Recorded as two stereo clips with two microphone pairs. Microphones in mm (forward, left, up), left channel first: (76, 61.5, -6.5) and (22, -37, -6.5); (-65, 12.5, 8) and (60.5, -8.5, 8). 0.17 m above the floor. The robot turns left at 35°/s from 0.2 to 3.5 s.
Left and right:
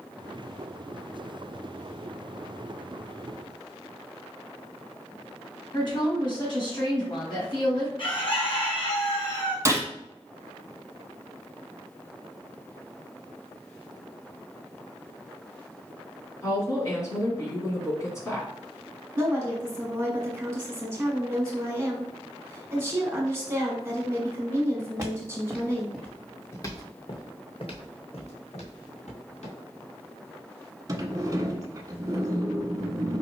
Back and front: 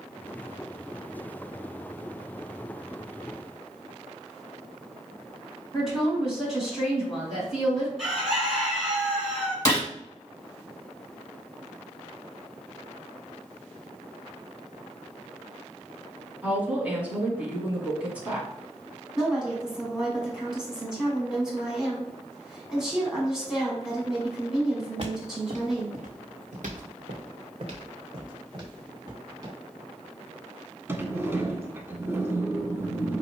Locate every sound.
5.7 s a woman speaking: 75° left, 2 m
8.0 s a bird: 80° left, 1.9 m
9.7 s a gunshot: 155° right, 0.9 m
16.4 s a woman speaking: 60° left, 1.6 m
19.1 s a woman speaking: 90° right, 1.4 m
25.0 s footsteps: 50° right, 1.2 m; by 29.5 s 55° left, 2 m
30.9 s a sliding door: 75° right, 0.6 m